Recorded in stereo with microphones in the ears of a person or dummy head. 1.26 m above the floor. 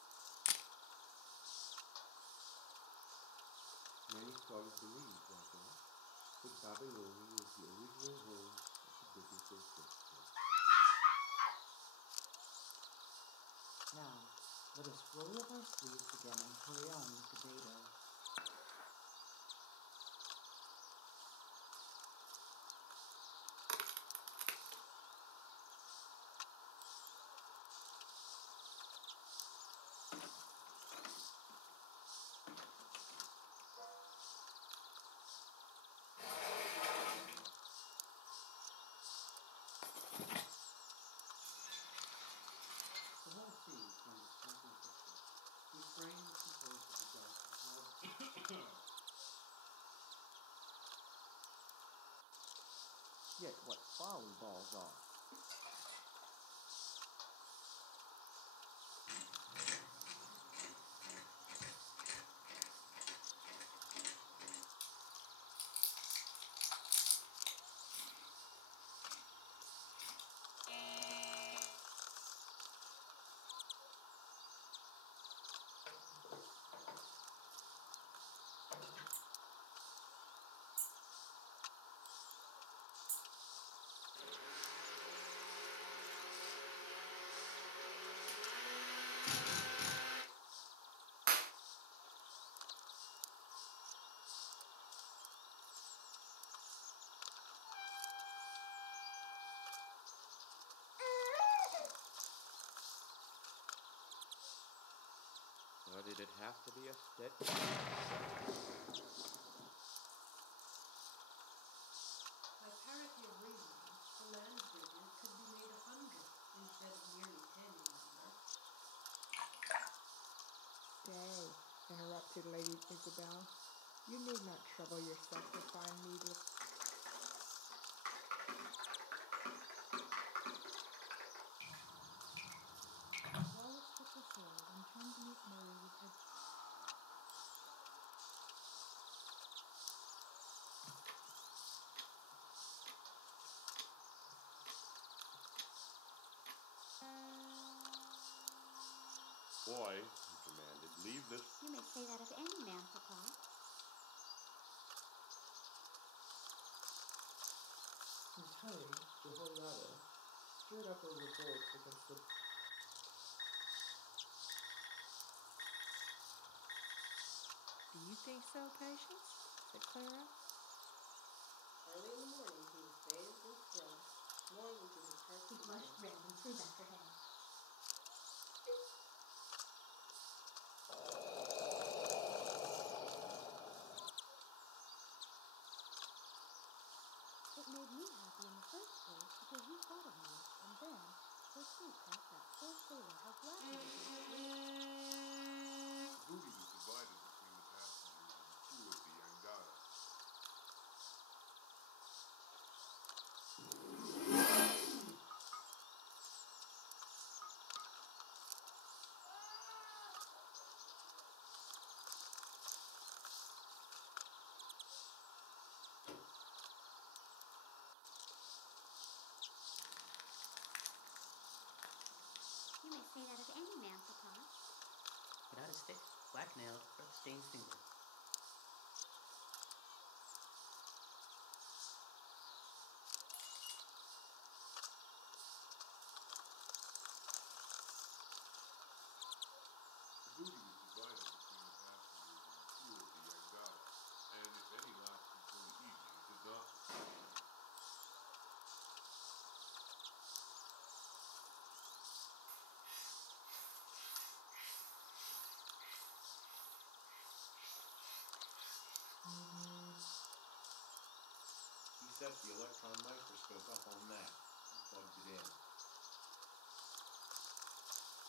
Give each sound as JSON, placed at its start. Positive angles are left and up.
{"t": 0.5, "sound": "a camera shutter", "side_deg": 60, "distance_m": 0.7}
{"t": 4.1, "sound": "a man speaking", "side_deg": -25, "distance_m": 1.0}
{"t": 10.4, "sound": "a scream", "side_deg": 55, "distance_m": 0.9}
{"t": 13.9, "sound": "a woman speaking", "side_deg": 25, "distance_m": 1.1}
{"t": 18.4, "sound": "dishes clattering", "side_deg": 20, "distance_m": 1.0}
{"t": 23.7, "sound": "a crack", "side_deg": -65, "distance_m": 0.6}
{"t": 30.1, "sound": "a clunk", "side_deg": 80, "distance_m": 0.8}
{"t": 33.8, "sound": "a piano", "side_deg": -30, "distance_m": 2.5}
{"t": 36.2, "sound": "a sliding door", "side_deg": 40, "distance_m": 1.9}
{"t": 39.8, "sound": "writing", "side_deg": 35, "distance_m": 0.9}
{"t": 41.4, "sound": "a chime", "side_deg": -35, "distance_m": 2.5}
{"t": 43.2, "sound": "a man speaking", "side_deg": -55, "distance_m": 1.5}
{"t": 48.0, "sound": "a cough", "side_deg": -40, "distance_m": 1.3}
{"t": 53.4, "sound": "a man speaking", "side_deg": -20, "distance_m": 0.7}
{"t": 55.3, "sound": "crumpling", "side_deg": -25, "distance_m": 1.3}
{"t": 59.1, "sound": "a squeak", "side_deg": 65, "distance_m": 1.6}
{"t": 64.8, "sound": "chewing", "side_deg": 25, "distance_m": 3.0}
{"t": 70.7, "sound": "a buzzer", "side_deg": 35, "distance_m": 1.5}
{"t": 75.9, "sound": "a toilet flushing", "side_deg": 75, "distance_m": 2.5}
{"t": 79.1, "sound": "hammering", "side_deg": -15, "distance_m": 1.9}
{"t": 84.2, "sound": "a blender", "side_deg": -75, "distance_m": 1.8}
{"t": 89.2, "sound": "a drill", "side_deg": 80, "distance_m": 2.5}
{"t": 91.3, "sound": "a clap", "side_deg": -50, "distance_m": 0.7}
{"t": 97.6, "sound": "a trumpet", "side_deg": 30, "distance_m": 1.7}
{"t": 101.0, "sound": "a baby crying", "side_deg": 65, "distance_m": 1.0}
{"t": 105.9, "sound": "a man speaking", "side_deg": 10, "distance_m": 0.6}
{"t": 107.4, "sound": "an explosion", "side_deg": 0, "distance_m": 0.9}
{"t": 112.6, "sound": "a woman speaking", "side_deg": -55, "distance_m": 1.8}
{"t": 119.3, "sound": "dripping", "side_deg": 50, "distance_m": 1.1}
{"t": 120.8, "sound": "a woman speaking", "side_deg": 35, "distance_m": 0.7}
{"t": 125.3, "sound": "typing on a keyboard", "side_deg": -55, "distance_m": 2.0}
{"t": 131.6, "sound": "dripping", "side_deg": -25, "distance_m": 3.5}
{"t": 133.5, "sound": "a woman speaking", "side_deg": -55, "distance_m": 0.5}
{"t": 136.2, "sound": "laughter", "side_deg": -90, "distance_m": 3.0}
{"t": 140.8, "sound": "ticking", "side_deg": -55, "distance_m": 0.6}
{"t": 147.0, "sound": "a guitar", "side_deg": -5, "distance_m": 1.0}
{"t": 149.7, "sound": "a man speaking", "side_deg": -15, "distance_m": 0.5}
{"t": 151.6, "sound": "a woman speaking", "side_deg": -10, "distance_m": 0.6}
{"t": 158.4, "sound": "a woman speaking", "side_deg": -25, "distance_m": 1.0}
{"t": 161.2, "sound": "an alarm clock", "side_deg": 15, "distance_m": 2.5}
{"t": 167.9, "sound": "a woman speaking", "side_deg": 50, "distance_m": 0.6}
{"t": 171.9, "sound": "a woman speaking", "side_deg": 10, "distance_m": 2.0}
{"t": 175.5, "sound": "a woman speaking", "side_deg": -5, "distance_m": 1.8}
{"t": 178.7, "sound": "a cowbell", "side_deg": -30, "distance_m": 1.7}
{"t": 180.9, "sound": "breathing", "side_deg": 20, "distance_m": 0.6}
{"t": 187.6, "sound": "a woman speaking", "side_deg": 5, "distance_m": 0.6}
{"t": 193.6, "sound": "a violin", "side_deg": -65, "distance_m": 2.5}
{"t": 196.2, "sound": "a man speaking", "side_deg": 60, "distance_m": 1.2}
{"t": 203.6, "sound": "a zipper", "side_deg": 65, "distance_m": 2.5}
{"t": 205.3, "sound": "knocking", "side_deg": -80, "distance_m": 1.6}
{"t": 209.2, "sound": "crying", "side_deg": -70, "distance_m": 3.0}
{"t": 216.1, "sound": "a door slam", "side_deg": 50, "distance_m": 2.5}
{"t": 219.8, "sound": "crumpling", "side_deg": 80, "distance_m": 1.0}
{"t": 222.8, "sound": "a woman speaking", "side_deg": 60, "distance_m": 0.7}
{"t": 225.5, "sound": "a man speaking", "side_deg": 60, "distance_m": 1.5}
{"t": 233.3, "sound": "a clink", "side_deg": 60, "distance_m": 1.4}
{"t": 240.3, "sound": "a man speaking", "side_deg": -70, "distance_m": 1.4}
{"t": 246.9, "sound": "a gunshot", "side_deg": -20, "distance_m": 2.0}
{"t": 252.5, "sound": "a bird", "side_deg": -45, "distance_m": 1.1}
{"t": 259.2, "sound": "a phone buzzing", "side_deg": -10, "distance_m": 0.9}
{"t": 262.0, "sound": "a man speaking", "side_deg": 40, "distance_m": 2.0}